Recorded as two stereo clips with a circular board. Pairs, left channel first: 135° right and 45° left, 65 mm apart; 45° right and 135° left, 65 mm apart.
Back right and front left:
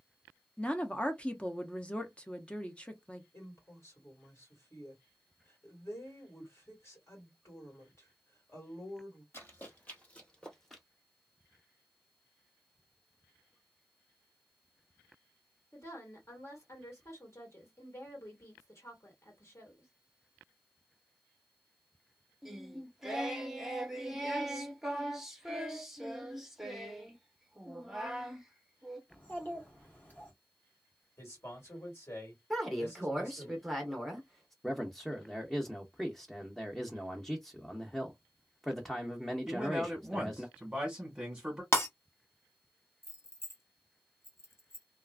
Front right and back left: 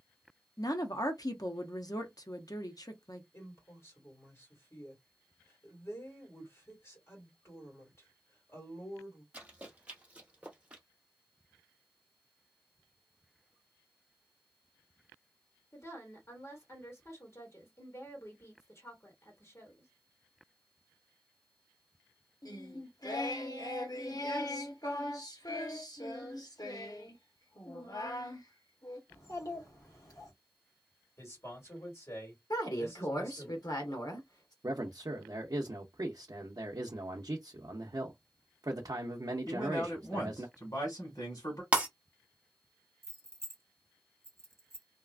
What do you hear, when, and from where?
0.6 s a woman speaking: 65° right, 0.6 m
3.3 s a woman speaking: 85° right, 1.8 m
9.3 s running footsteps: 165° right, 1.7 m; by 10.8 s 135° left, 1.3 m
15.7 s a woman speaking: 90° right, 1.7 m
22.4 s singing: 40° right, 0.8 m
29.1 s a child speaking: 70° right, 1.4 m
31.2 s a man speaking: 90° right, 1.8 m
32.5 s a woman speaking: 45° right, 0.9 m
34.6 s a man speaking: 145° left, 0.5 m
39.5 s a man speaking: 30° right, 1.2 m
41.7 s breaking glass: 160° right, 0.8 m
43.0 s keys jangling: straight behind, 0.5 m